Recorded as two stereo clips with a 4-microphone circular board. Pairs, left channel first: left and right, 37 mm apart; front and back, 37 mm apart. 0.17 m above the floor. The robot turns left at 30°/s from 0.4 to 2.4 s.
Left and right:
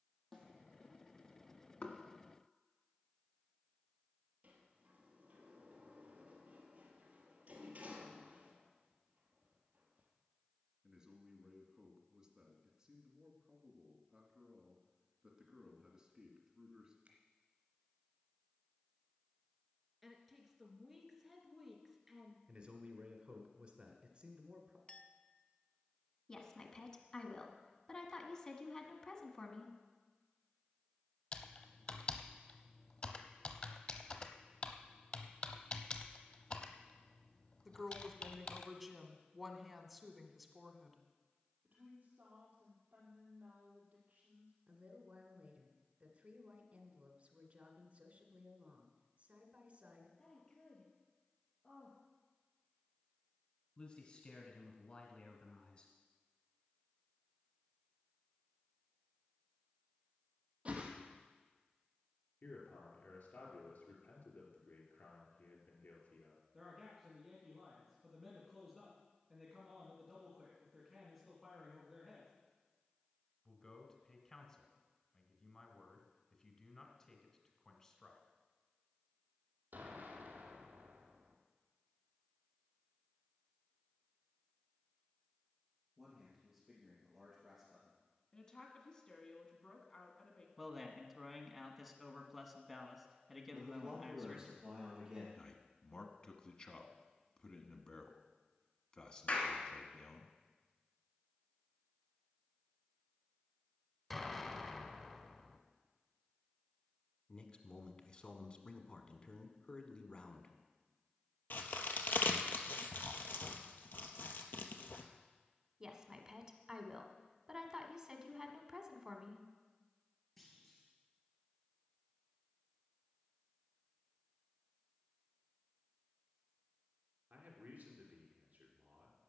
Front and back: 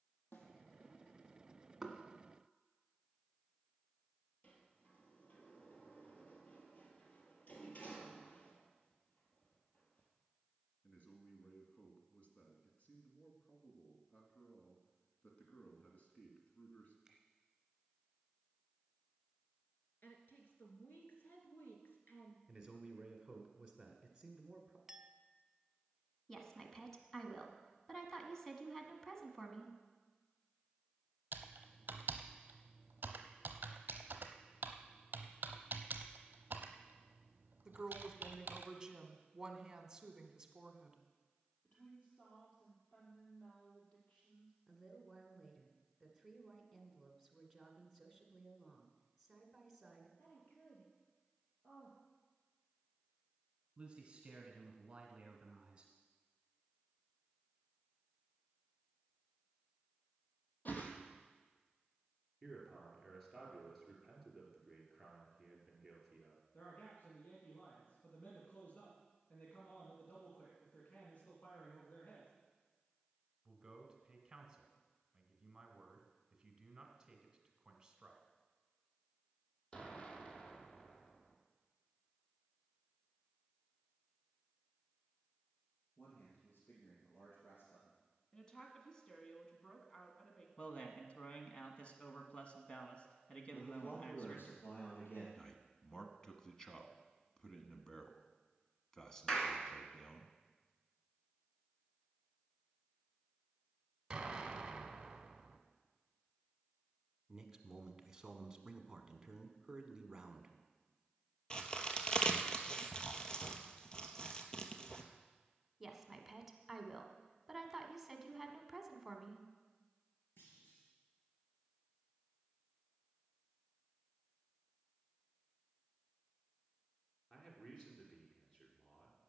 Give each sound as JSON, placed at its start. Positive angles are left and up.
{"t": 0.3, "sound": "a snare drum", "azimuth_deg": 10, "distance_m": 1.9}
{"t": 1.8, "sound": "knocking", "azimuth_deg": 95, "distance_m": 1.5}
{"t": 4.4, "sound": "a sliding door", "azimuth_deg": -45, "distance_m": 2.0}
{"t": 10.8, "sound": "a man speaking", "azimuth_deg": -20, "distance_m": 1.8}
{"t": 17.1, "sound": "a finger snap", "azimuth_deg": -110, "distance_m": 1.8}
{"t": 20.0, "sound": "a woman speaking", "azimuth_deg": 5, "distance_m": 2.0}
{"t": 22.5, "sound": "a man speaking", "azimuth_deg": -95, "distance_m": 1.3}
{"t": 24.9, "sound": "a clink", "azimuth_deg": 115, "distance_m": 0.7}
{"t": 26.3, "sound": "a woman speaking", "azimuth_deg": 65, "distance_m": 1.3}
{"t": 31.3, "sound": "typing on a keyboard", "azimuth_deg": 150, "distance_m": 0.9}
{"t": 37.6, "sound": "a woman speaking", "azimuth_deg": -170, "distance_m": 1.0}
{"t": 41.6, "sound": "a woman speaking", "azimuth_deg": -45, "distance_m": 5.5}
{"t": 44.7, "sound": "a woman speaking", "azimuth_deg": -75, "distance_m": 1.9}
{"t": 50.2, "sound": "a woman speaking", "azimuth_deg": 40, "distance_m": 3.5}
{"t": 53.8, "sound": "a man speaking", "azimuth_deg": 140, "distance_m": 1.4}
{"t": 60.6, "sound": "a whoosh", "azimuth_deg": -35, "distance_m": 1.8}
{"t": 62.4, "sound": "a man speaking", "azimuth_deg": 85, "distance_m": 3.5}
{"t": 66.5, "sound": "a man speaking", "azimuth_deg": 0, "distance_m": 2.0}
{"t": 73.5, "sound": "a man speaking", "azimuth_deg": 135, "distance_m": 1.7}
{"t": 79.7, "sound": "an explosion", "azimuth_deg": -60, "distance_m": 1.8}
{"t": 86.0, "sound": "a man speaking", "azimuth_deg": -5, "distance_m": 3.0}
{"t": 88.3, "sound": "a woman speaking", "azimuth_deg": 55, "distance_m": 1.6}
{"t": 90.6, "sound": "a man speaking", "azimuth_deg": 5, "distance_m": 1.2}
{"t": 93.5, "sound": "a man speaking", "azimuth_deg": -15, "distance_m": 5.0}
{"t": 95.3, "sound": "a man speaking", "azimuth_deg": 65, "distance_m": 1.2}
{"t": 99.3, "sound": "a clap", "azimuth_deg": 70, "distance_m": 2.0}
{"t": 104.1, "sound": "an explosion", "azimuth_deg": 160, "distance_m": 1.2}
{"t": 107.3, "sound": "a man speaking", "azimuth_deg": 120, "distance_m": 1.2}
{"t": 111.5, "sound": "a crack", "azimuth_deg": 65, "distance_m": 1.1}
{"t": 115.8, "sound": "a woman speaking", "azimuth_deg": -110, "distance_m": 1.2}
{"t": 120.4, "sound": "a clunk", "azimuth_deg": 15, "distance_m": 3.5}
{"t": 127.3, "sound": "a man speaking", "azimuth_deg": -55, "distance_m": 3.0}